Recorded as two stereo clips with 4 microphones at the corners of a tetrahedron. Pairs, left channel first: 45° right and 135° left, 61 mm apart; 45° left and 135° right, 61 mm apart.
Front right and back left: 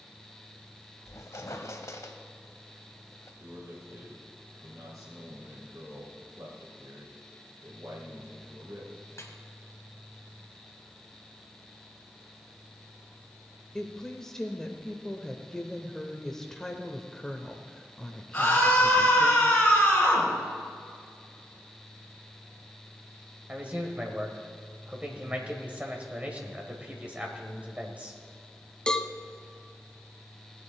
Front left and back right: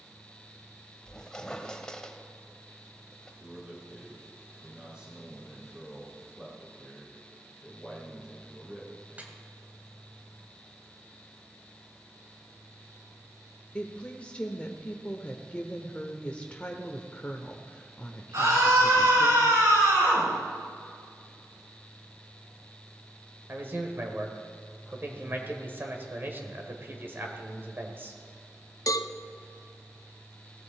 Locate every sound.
1.1 s a squeak: 30° right, 0.9 m
3.4 s a man speaking: 150° left, 4.5 m
9.1 s dripping: 75° right, 1.2 m
13.8 s a woman speaking: 20° left, 0.9 m
18.3 s a scream: 115° right, 4.5 m
23.5 s a man speaking: 165° right, 1.7 m
28.9 s a cowbell: 30° left, 0.6 m